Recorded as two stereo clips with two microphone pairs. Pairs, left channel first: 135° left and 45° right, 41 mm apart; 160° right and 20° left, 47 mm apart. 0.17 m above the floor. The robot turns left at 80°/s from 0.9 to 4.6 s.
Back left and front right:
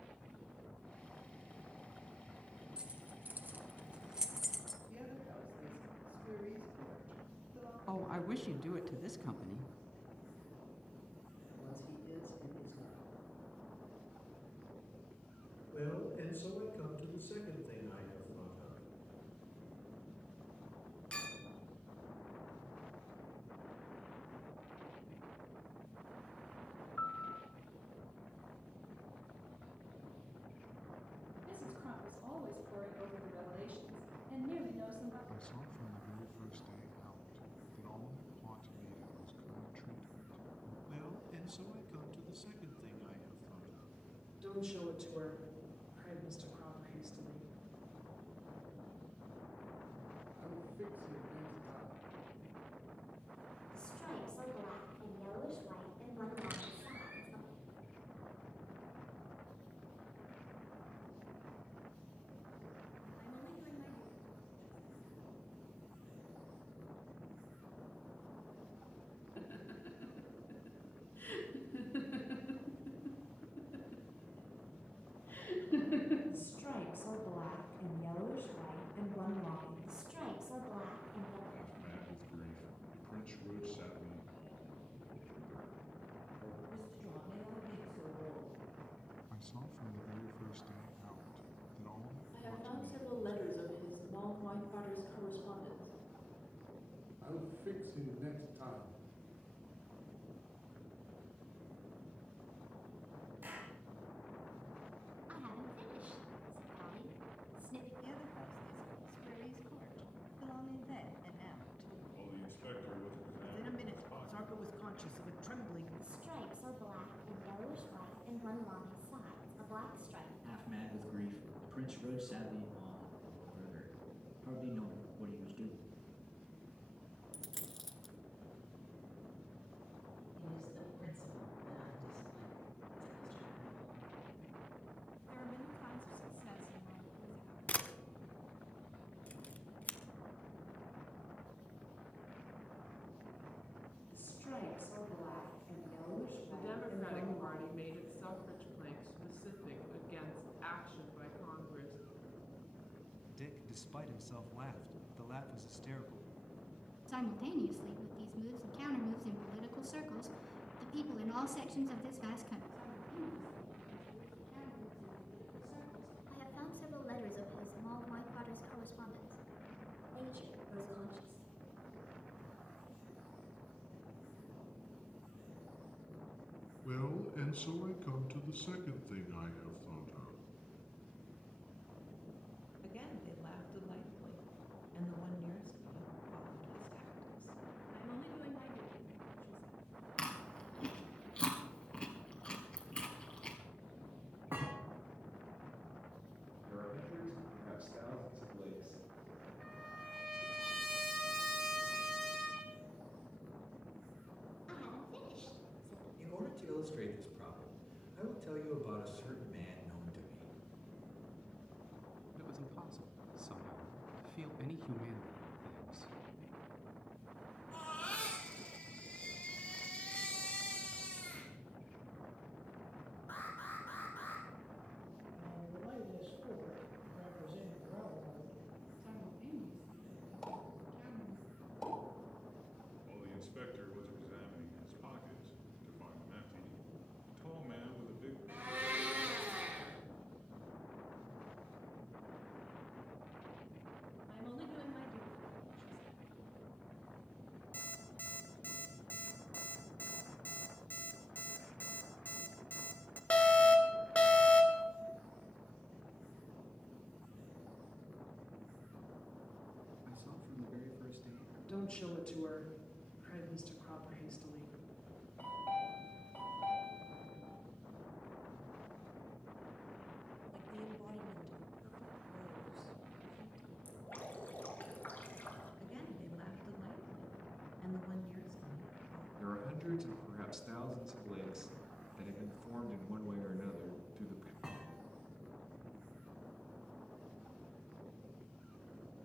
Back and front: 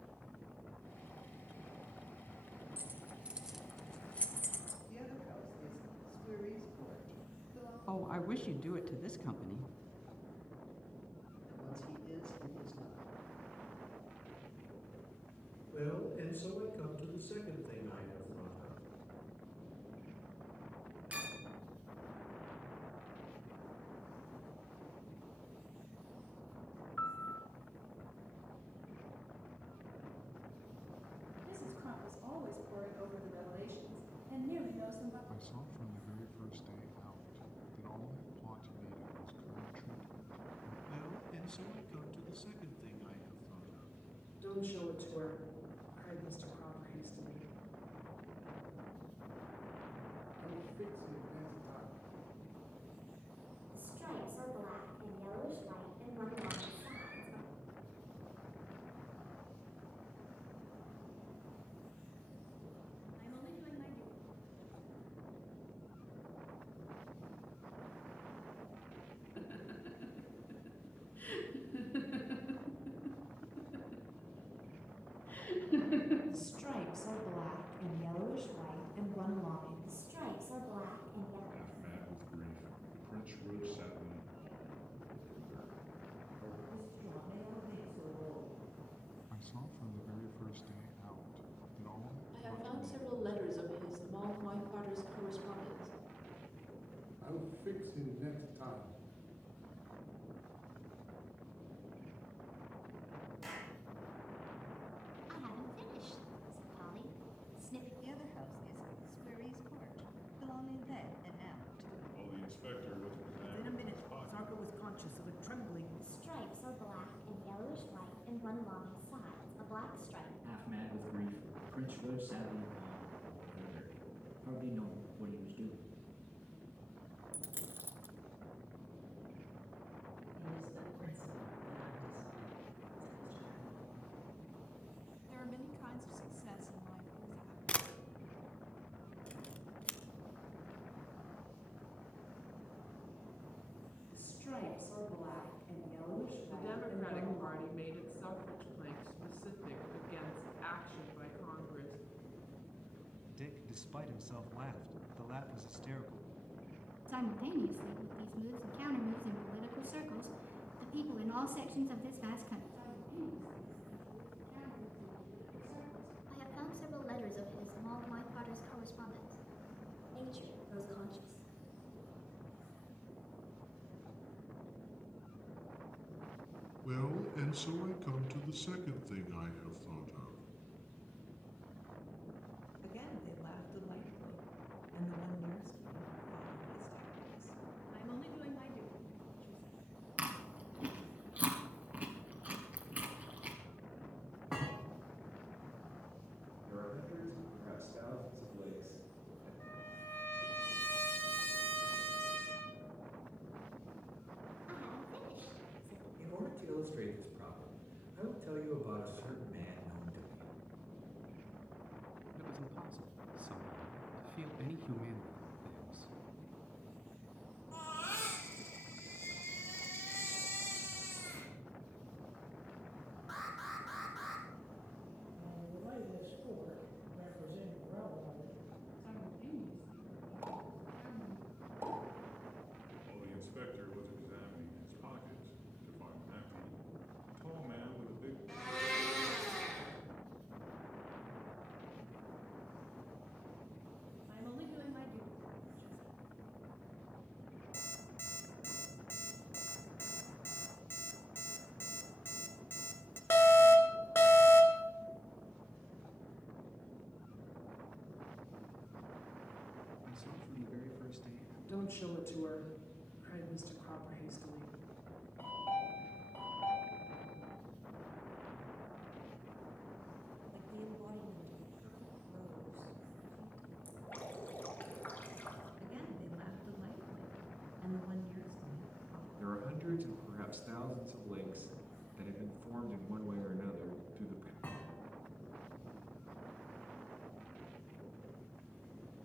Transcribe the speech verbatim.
Oh, I wish you'd do it to this company. Well, he is and he is not. Well, and so I come to the second thing I have thought of. Missus Crump is always poring over the Revelations and nearly knows them by I saw from the very first day out that all that plot made out was kind treatment. Well, and so I come to the second thing I have thought of. Don't show it to her, cried Mister Crump hastily. I will fix it next time. The stripes are black and yellowish white and running off the sides. I'm only doing my duty. The stripes are black and yellowish white and one line. The stripes are black and yellow. Mad with grief. French rose satin. I saw from the very first day out that all that I have found several letters of his among my father's correspondence. I'll fix it next time. Of a trembling. The stripes are black and yellowish white and one long sides, a black stripe. Half mad with grief, Prince rode sadly along further, hardly knowing what he was doing. There are many kinds of success in life. Stripes are black and yellowish. The Democratic Party made its suffrage plank specific against action by Congress. Dick, despite himself, laughed. The laugh was hysterical. Simultaneously, with these moves and counter-moves in political circles, the people in all sections of this vast country. I have found several letters of his among my father's correspondence. Nature was conscious. Well, and so I come to the second thing I have thought of. Again, they laughed delightfully, and the one nearest me followed his tactics. I'm only doing my duty, she said. There are hundreds, perhaps thousands of lakes. To illustrate this problem, I will tell you about a certain man known to me. It was impossible, somehow, to feel any humanity in things. The latest sport represented railroad. While the inspector was examining his pockets to find them empty, a tall man with a big... I'm only doing my duty. I saw from the very first day. Don't show it to her, cried Mister Cropper hastily. Like the embodiment of rose. Again, they laughed delightfully, and the one nearest me. There are hundreds and perhaps thousands of lakes that have been formed in one way or another through the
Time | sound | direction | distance
2.8 | keys jangling | 5° left | 1.3 m
4.9 | a woman speaking | 95° right | 7 m
7.9 | a man speaking | 115° right | 1.2 m
11.5 | a man speaking | 130° left | 5 m
15.7 | a man speaking | 160° left | 8.5 m
21.1 | a clink | 70° left | 2 m
27.0 | a piano | 160° left | 1.3 m
31.5 | a woman speaking | straight ahead | 6 m
35.3 | a man speaking | 170° left | 1.1 m
40.9 | a man speaking | 105° right | 1.6 m
44.4 | a woman speaking | 115° right | 6 m
50.4 | a man speaking | 10° right | 7 m
53.7 | a woman speaking | 65° left | 8 m
56.4 | a squeak | 25° right | 3 m
63.2 | a woman speaking | 155° left | 3.5 m
69.4 | laughter | 155° left | 5 m
76.3 | a woman speaking | 120° left | 3 m
79.8 | a woman speaking | 25° left | 4 m
81.5 | a man speaking | 75° left | 3.5 m
86.7 | a woman speaking | 50° left | 4 m
89.3 | a man speaking | 170° right | 1.1 m
92.3 | a woman speaking | 100° left | 5 m
97.2 | a man speaking | 20° right | 6 m
103.4 | a clap | 70° right | 6.5 m
105.3 | a woman speaking | 50° right | 2 m
108.0 | a woman speaking | 135° left | 1.2 m
112.1 | a man speaking | 135° left | 4 m
113.4 | a man speaking | 170° right | 2 m
116.0 | a woman speaking | 100° right | 4.5 m
120.4 | a man speaking | 20° left | 2.5 m
127.3 | a dropped coin | 45° left | 1.1 m
130.3 | a woman speaking | 75° left | 8.5 m
135.3 | a woman speaking | 120° left | 1.9 m
137.7 | a camera shutter | 150° left | 0.7 m
144.1 | a woman speaking | 155° left | 4 m
146.5 | a woman speaking | 165° left | 1.7 m
153.4 | a man speaking | 40° left | 1.0 m
157.1 | a woman speaking | 35° left | 2.5 m
162.7 | a woman speaking | 55° left | 5.5 m
166.3 | a woman speaking | 150° left | 2 m
170.1 | a woman speaking | 65° right | 8 m
176.8 | a man speaking | 105° left | 1.7 m
182.8 | a woman speaking | 175° right | 3.5 m
187.9 | a woman speaking | 145° left | 3.5 m
190.2 | chewing | 70° left | 2 m
194.5 | a thud | 55° right | 7.5 m
196.7 | a man speaking | 5° left | 6 m
199.6 | a trumpet | 135° right | 6 m
204.7 | a woman speaking | 65° left | 3.5 m
206.2 | a man speaking | 45° left | 5.5 m
212.3 | a man speaking | straight ahead | 1.2 m
217.7 | a baby crying | 175° right | 3 m
223.3 | an alarm | 105° left | 5 m
225.4 | a man speaking | 20° left | 4 m
229.0 | a woman speaking | 110° right | 3.5 m
230.4 | a pop | 55° left | 9 m
233.1 | a man speaking | 15° left | 3 m
238.5 | a blender | 75° right | 8 m
244.3 | a woman speaking | 55° left | 5 m
247.7 | an alarm clock | 165° left | 1.4 m
253.3 | an alarm | 175° right | 1.6 m
260.1 | a man speaking | 50° right | 3.5 m
261.7 | a woman speaking | 165° right | 4 m
265.4 | a chime | 170° left | 7 m
270.5 | a woman speaking | 35° left | 3.5 m
273.9 | dripping | 160° left | 2.5 m
275.8 | a woman speaking | 65° left | 2.5 m
279.4 | a man speaking | 15° left | 2 m
284.6 | a thud | 115° right | 5 m